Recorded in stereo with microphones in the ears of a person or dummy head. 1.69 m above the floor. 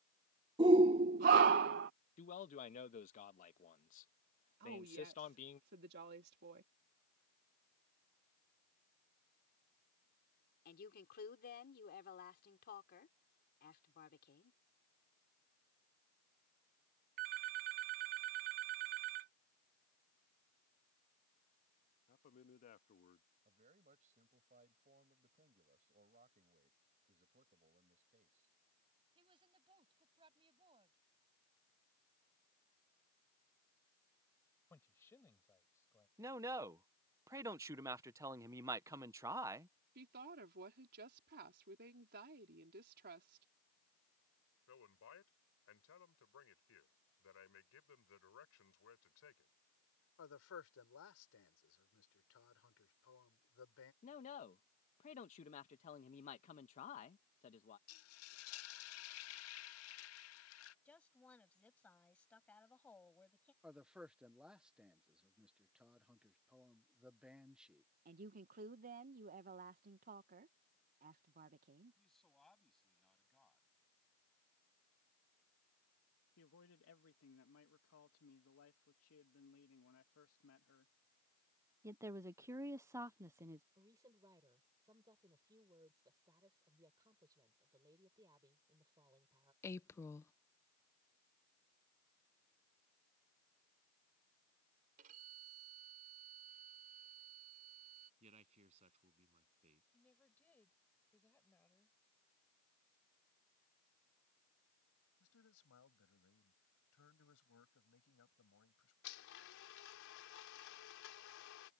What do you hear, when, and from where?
0.6 s a shout: 25° right (ahead or behind); by 1.9 s 60° right (ahead or behind)
2.2 s a man speaking: 40° left (ahead or behind)
4.6 s a woman speaking: 55° right (ahead or behind)
10.7 s a woman speaking: 55° left (ahead or behind)
17.2 s a phone ringing: 50° right (ahead or behind)
22.1 s a man speaking: 40° left (ahead or behind)
23.4 s a man speaking: 40° right (ahead or behind)
29.1 s a woman speaking: 25° right (ahead or behind)
34.7 s a man speaking: 15° left (ahead or behind)
36.2 s a man speaking: 15° right (ahead or behind)
40.0 s a woman speaking: 50° right (ahead or behind)
44.7 s a man speaking: 80° left
50.2 s a man speaking: 75° left (ahead or behind)
54.0 s a man speaking: 40° left (ahead or behind)
57.9 s frying: 80° left
60.9 s a woman speaking: 10° left (ahead or behind)
63.6 s a man speaking: 5° right (ahead or behind)
68.0 s a woman speaking: 45° right (ahead or behind)
72.0 s a man speaking: 5° left (ahead or behind)
76.4 s a man speaking: 75° left (ahead or behind)
81.8 s a woman speaking: 15° right (ahead or behind)
83.8 s a woman speaking: 20° right (ahead or behind)
89.6 s a woman speaking: 15° left (ahead or behind)
95.0 s a violin: 40° right (ahead or behind)
98.2 s a man speaking: 35° right (ahead or behind)
99.9 s a woman speaking: 10° left (ahead or behind)
105.2 s a man speaking: 75° left (ahead or behind)
109.0 s a blender: 65° left (ahead or behind)